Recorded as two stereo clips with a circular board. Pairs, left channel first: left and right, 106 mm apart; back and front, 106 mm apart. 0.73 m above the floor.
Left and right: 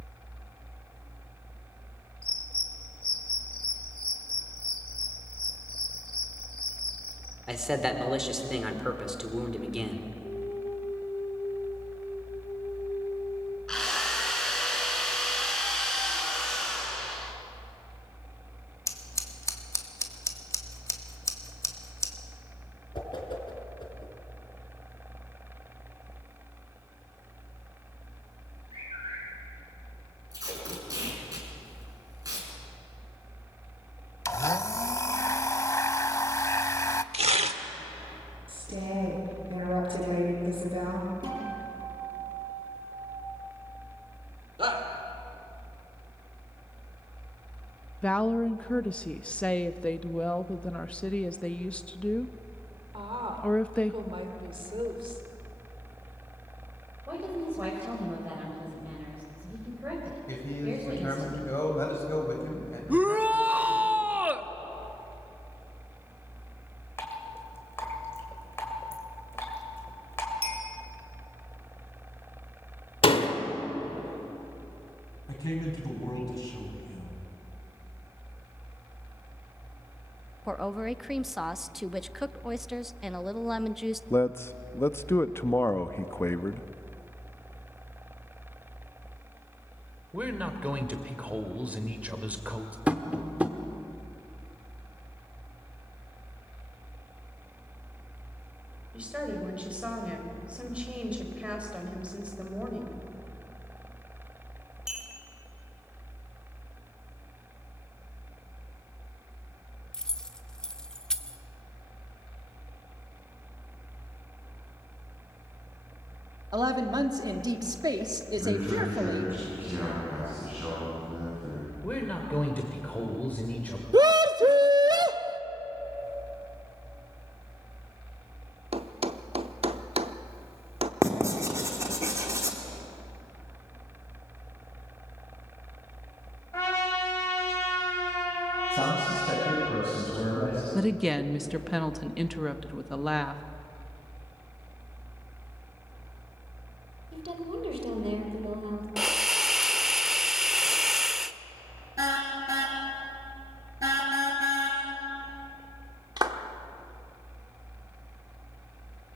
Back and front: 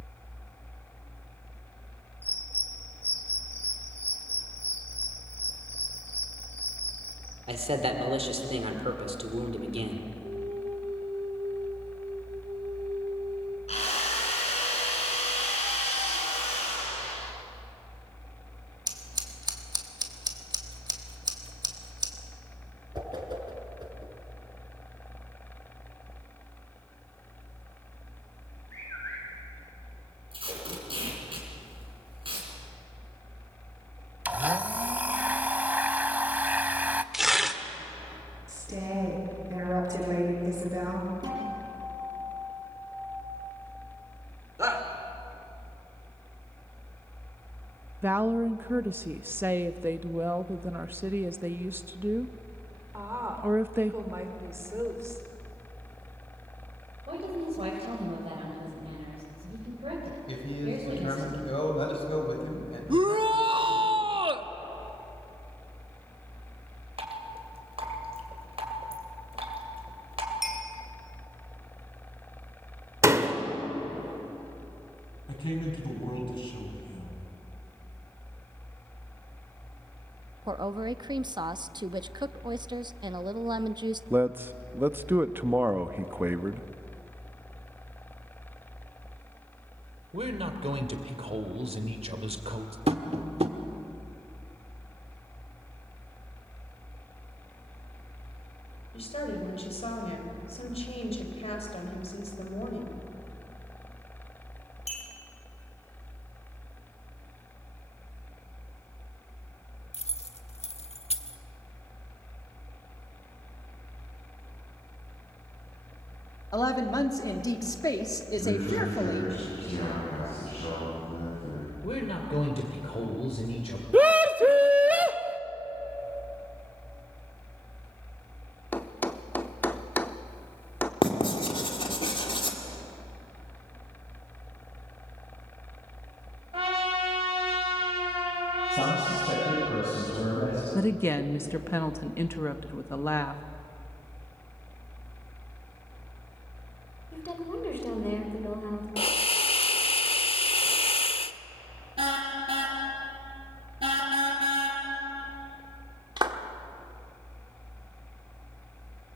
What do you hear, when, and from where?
2.2 s a bird: 110° left, 1.9 m
7.5 s a man speaking: 5° right, 2.5 m
10.2 s a flute: 25° left, 2 m
13.7 s a drill: 175° left, 5 m
18.9 s scissors: 35° left, 1.6 m
22.9 s a whoosh: 50° left, 3 m
28.7 s a bird: 120° right, 8 m
30.3 s tape being pulled: 35° right, 5.5 m
34.2 s a blender: 60° left, 0.6 m
37.1 s tearing paper: 85° right, 1.2 m
38.5 s a woman speaking: 60° right, 9 m
41.2 s a guitar: 50° right, 8.5 m
44.6 s a shout: 60° right, 3 m
48.0 s a woman speaking: 30° left, 0.6 m
52.9 s a woman speaking: 65° right, 2.5 m
57.1 s a woman speaking: 25° right, 4 m
60.3 s a man speaking: 155° left, 4.5 m
62.9 s a shout: 20° right, 1.0 m
67.0 s dripping: 25° left, 3 m
70.4 s a clink: 85° right, 4.5 m
73.0 s a door slam: 65° left, 1.5 m
75.3 s a man speaking: 145° left, 6.5 m
80.4 s a woman speaking: 5° right, 0.6 m
84.1 s a man speaking: 50° left, 0.6 m
90.1 s a man speaking: 15° right, 2.5 m
92.9 s tapping: 15° right, 1.3 m
98.9 s a woman speaking: 170° right, 4 m
104.9 s a clink: 175° right, 5.5 m
109.9 s keys jangling: 175° left, 1.1 m
116.5 s a woman speaking: 130° right, 1.6 m
118.4 s a man speaking: 160° right, 8.5 m
121.8 s a man speaking: 165° left, 2 m
123.9 s a scream: 70° right, 0.6 m
128.7 s a thud: 105° right, 0.7 m
131.0 s writing: 150° right, 2.5 m
136.5 s a trumpet: 25° left, 4.5 m
138.7 s a man speaking: 155° left, 6 m
140.7 s a woman speaking: 175° right, 0.9 m
147.1 s a woman speaking: 110° right, 3.5 m
149.0 s a hiss: 175° right, 0.5 m
152.0 s a car horn: 30° right, 5 m
156.2 s a clap: 45° right, 1.4 m